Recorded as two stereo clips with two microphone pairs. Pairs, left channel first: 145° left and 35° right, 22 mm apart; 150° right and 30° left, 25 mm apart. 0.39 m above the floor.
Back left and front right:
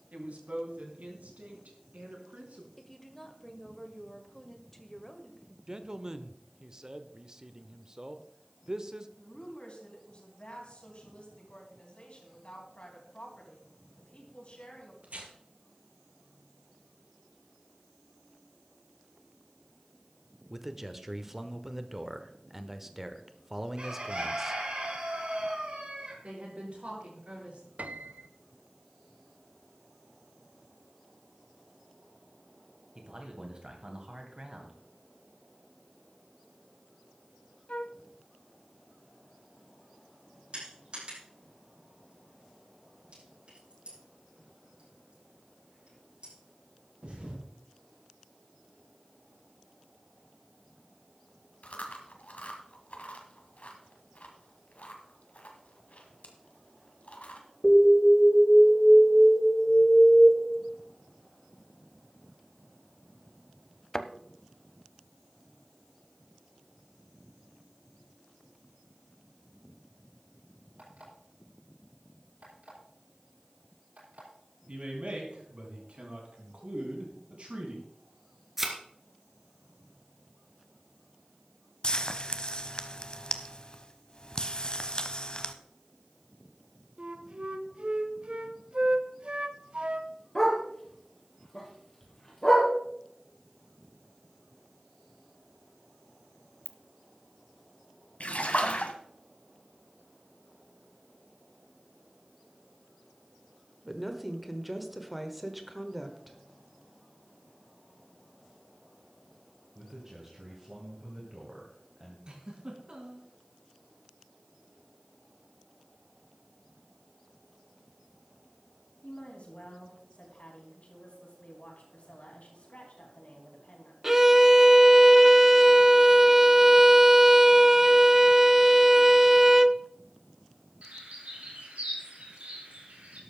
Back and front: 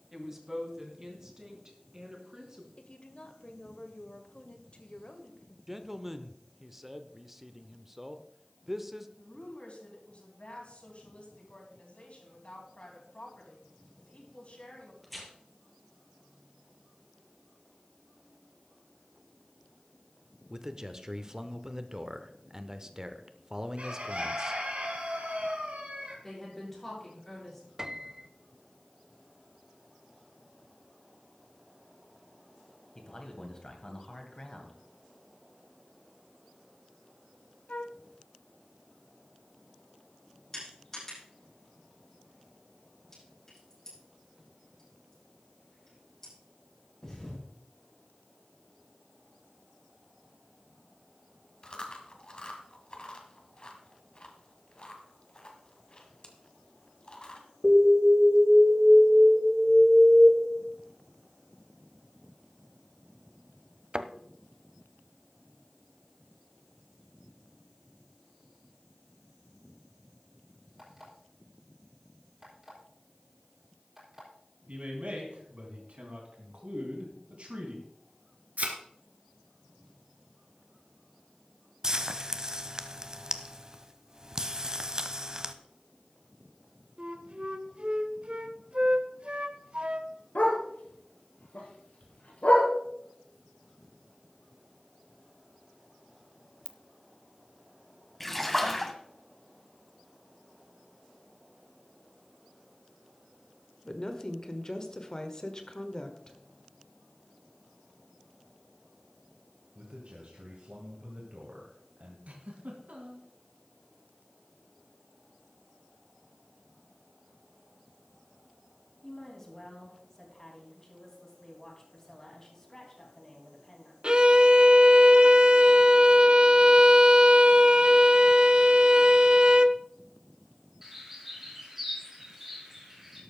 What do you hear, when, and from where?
0.1 s a woman speaking: 45° right, 2.5 m; by 2.7 s 35° right, 4 m
2.8 s a woman speaking: 150° right, 1.7 m
5.7 s a man speaking: 35° right, 0.8 m
9.2 s a woman speaking: 175° left, 3.5 m
15.0 s tearing paper: 60° right, 2 m
20.5 s a man speaking: 40° left, 0.9 m
23.8 s a bird: 5° left, 3 m
26.2 s a woman speaking: 70° right, 7 m
27.8 s a piano: 45° right, 0.6 m
33.0 s a man speaking: 90° right, 2.5 m
37.7 s a flute: straight behind, 0.5 m
40.5 s crushing: 80° right, 7.5 m
47.0 s a thud: 80° right, 7.5 m
51.6 s chewing: 160° left, 1.7 m
57.6 s an alarm: 65° left, 5 m
63.9 s a thud: 85° left, 0.6 m
70.8 s an alarm clock: 45° right, 6.5 m
74.7 s a man speaking: 5° right, 4 m
78.6 s a thud: 45° left, 1.8 m
81.8 s frying: 95° left, 0.8 m
87.0 s a flute: straight ahead, 0.8 m
90.3 s a dog barking: 140° right, 4 m
96.7 s a ringtone: 160° left, 0.8 m
98.2 s a splash: 125° left, 1.2 m
103.8 s a woman speaking: 130° right, 1.4 m
109.8 s a man speaking: 35° left, 2.0 m
112.3 s a giggle: 20° left, 2.5 m
119.0 s a woman speaking: 140° left, 4 m
124.0 s a violin: 40° left, 0.5 m
130.8 s a bird: 50° right, 5.5 m